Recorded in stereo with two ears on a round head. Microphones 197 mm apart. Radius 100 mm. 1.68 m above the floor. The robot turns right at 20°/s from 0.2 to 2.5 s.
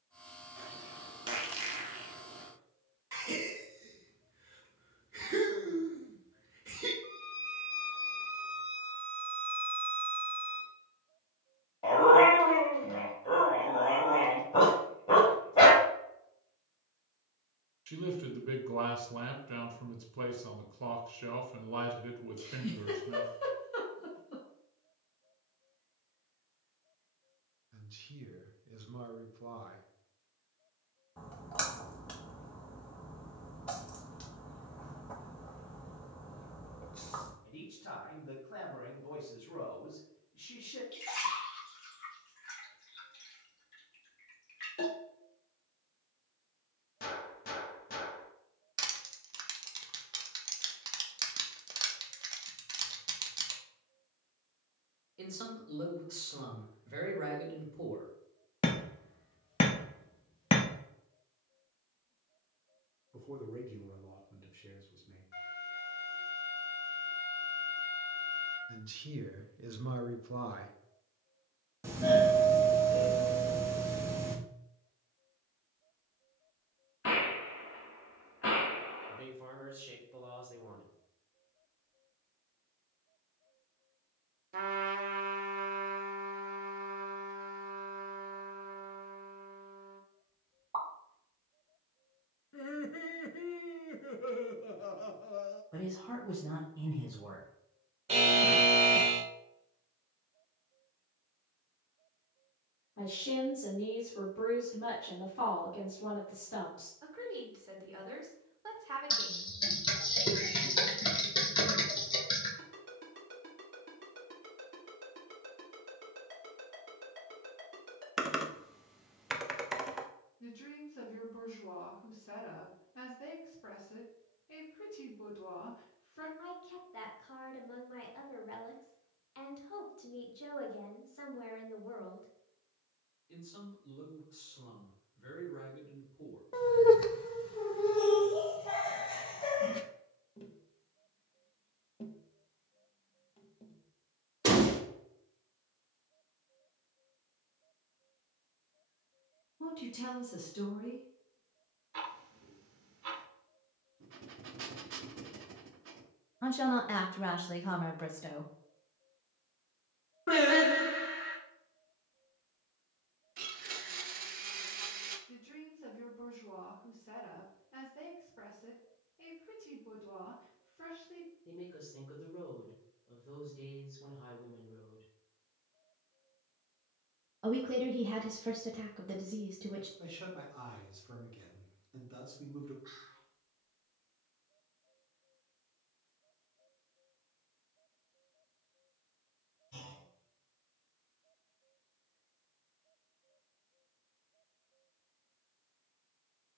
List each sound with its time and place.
0.6 s a bird: 10° right (ahead or behind), 1.0 m; by 2.5 s 45° right (ahead or behind), 1.0 m
3.1 s a gasp: 15° right (ahead or behind), 1.9 m
7.0 s a violin: 20° left (ahead or behind), 1.6 m
11.8 s a dog barking: 20° left (ahead or behind), 1.5 m
17.9 s a man speaking: 75° right (ahead or behind), 0.8 m
22.4 s a giggle: 30° left (ahead or behind), 1.9 m
27.7 s a man speaking: 85° right, 0.8 m
31.2 s a splash: 5° left (ahead or behind), 1.0 m
37.4 s a man speaking: 60° left (ahead or behind), 2 m
40.9 s a splash: 45° left (ahead or behind), 2 m
47.0 s a gunshot: 40° left (ahead or behind), 1.1 m
48.8 s crushing: 20° right (ahead or behind), 0.5 m
55.2 s a man speaking: 45° right (ahead or behind), 1.6 m
58.6 s hammering: 25° left (ahead or behind), 0.6 m
63.1 s a man speaking: 10° right (ahead or behind), 1.4 m
65.3 s a flute: 50° left (ahead or behind), 0.8 m
68.7 s a man speaking: 60° right (ahead or behind), 0.6 m
71.8 s a doorbell: 10° right (ahead or behind), 0.7 m
77.0 s a gunshot: 55° left (ahead or behind), 2.5 m
79.1 s a man speaking: 10° right (ahead or behind), 1.4 m
84.5 s a trumpet: 35° right (ahead or behind), 0.5 m
90.7 s a pop: 40° right (ahead or behind), 1.2 m
92.5 s laughter: 65° left (ahead or behind), 0.7 m
95.7 s a man speaking: 10° left (ahead or behind), 1.1 m
98.1 s a buzzer: 30° right (ahead or behind), 1.1 m
103.0 s a woman speaking: 55° left (ahead or behind), 1.7 m
107.0 s a woman speaking: 20° right (ahead or behind), 1.6 m
109.1 s typing on a keyboard: 20° left (ahead or behind), 0.7 m
112.6 s a ringtone: 50° right (ahead or behind), 2.0 m
118.2 s typing on a keyboard: centre (ahead or behind), 0.5 m
120.4 s a woman speaking: 65° left (ahead or behind), 1.3 m
126.4 s a woman speaking: 70° left (ahead or behind), 1.4 m
133.3 s a man speaking: 55° left (ahead or behind), 2 m
136.5 s laughter: 25° left (ahead or behind), 0.5 m
140.4 s tapping: 25° left (ahead or behind), 0.6 m
144.4 s a door slam: 20° right (ahead or behind), 1.6 m
149.6 s a woman speaking: 50° left (ahead or behind), 1.4 m
151.9 s ticking: 65° right (ahead or behind), 0.6 m
154.0 s breathing: 60° right (ahead or behind), 0.6 m
156.4 s a woman speaking: 10° left (ahead or behind), 0.6 m
160.3 s singing: 55° left (ahead or behind), 2 m
163.4 s a blender: 40° right (ahead or behind), 0.6 m
165.3 s a woman speaking: 30° left (ahead or behind), 1.4 m
171.4 s a woman speaking: 25° left (ahead or behind), 1.3 m
177.4 s a woman speaking: 20° right (ahead or behind), 0.8 m
180.0 s a man speaking: 20° right (ahead or behind), 1.6 m
182.8 s whispering: 15° right (ahead or behind), 1.2 m
189.7 s a clunk: 50° left (ahead or behind), 2.5 m